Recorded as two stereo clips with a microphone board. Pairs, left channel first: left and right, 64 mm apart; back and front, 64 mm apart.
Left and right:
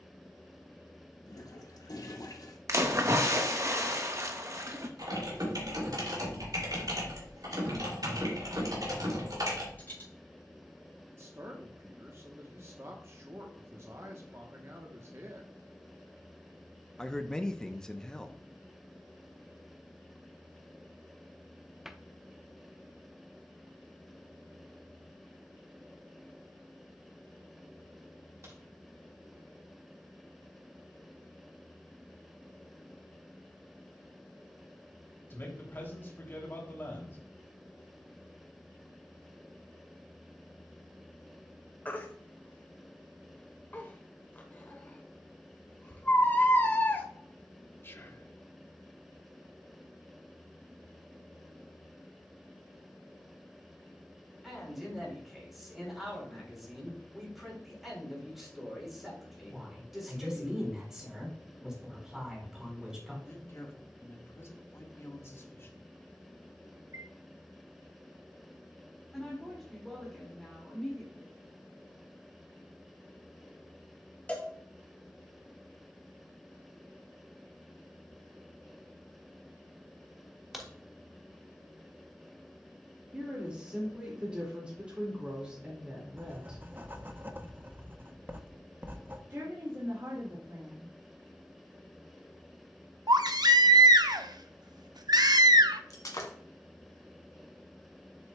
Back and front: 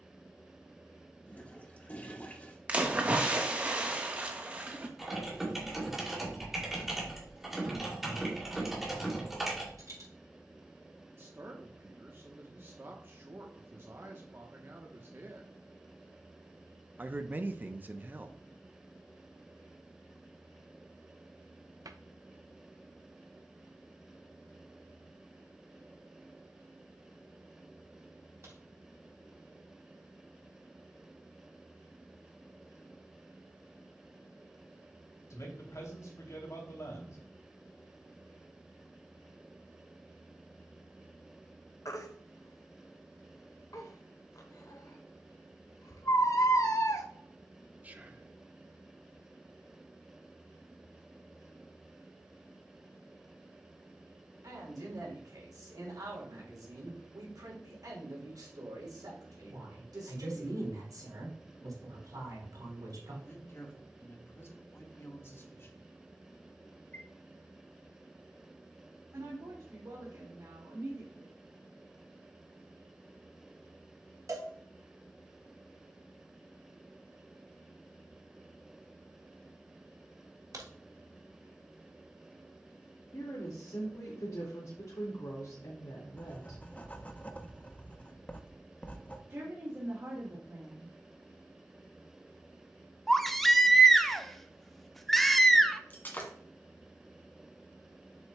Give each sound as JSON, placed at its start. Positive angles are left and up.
{"t": 1.3, "sound": "a toilet flushing", "azimuth_deg": 110, "distance_m": 1.1}
{"t": 2.7, "sound": "a splash", "azimuth_deg": -65, "distance_m": 1.2}
{"t": 5.0, "sound": "typing on a keyboard", "azimuth_deg": -85, "distance_m": 2.5}
{"t": 9.8, "sound": "a dropped coin", "azimuth_deg": 30, "distance_m": 3.5}
{"t": 11.1, "sound": "a man speaking", "azimuth_deg": -50, "distance_m": 1.0}
{"t": 17.0, "sound": "a man speaking", "azimuth_deg": 20, "distance_m": 0.7}
{"t": 21.9, "sound": "a cupboard door", "azimuth_deg": -5, "distance_m": 0.5}
{"t": 28.4, "sound": "a crack", "azimuth_deg": -45, "distance_m": 3.5}
{"t": 35.3, "sound": "a man speaking", "azimuth_deg": 145, "distance_m": 2.5}
{"t": 41.9, "sound": "a baby crying", "azimuth_deg": 150, "distance_m": 1.0}
{"t": 47.8, "sound": "whispering", "azimuth_deg": 50, "distance_m": 1.0}
{"t": 54.4, "sound": "a man speaking", "azimuth_deg": -5, "distance_m": 3.5}
{"t": 59.5, "sound": "a woman speaking", "azimuth_deg": -10, "distance_m": 3.5}
{"t": 63.2, "sound": "a woman speaking", "azimuth_deg": 135, "distance_m": 1.5}
{"t": 66.9, "sound": "a chime", "azimuth_deg": -120, "distance_m": 3.5}
{"t": 69.1, "sound": "a woman speaking", "azimuth_deg": 0, "distance_m": 1.8}
{"t": 74.3, "sound": "a cowbell", "azimuth_deg": 20, "distance_m": 1.4}
{"t": 80.5, "sound": "a crack", "azimuth_deg": -5, "distance_m": 1.6}
{"t": 83.1, "sound": "a woman speaking", "azimuth_deg": -165, "distance_m": 1.9}
{"t": 86.2, "sound": "writing", "azimuth_deg": -125, "distance_m": 0.7}
{"t": 89.3, "sound": "a woman speaking", "azimuth_deg": -40, "distance_m": 1.8}
{"t": 93.1, "sound": "a baby crying", "azimuth_deg": -95, "distance_m": 0.6}
{"t": 95.9, "sound": "breaking glass", "azimuth_deg": 120, "distance_m": 1.6}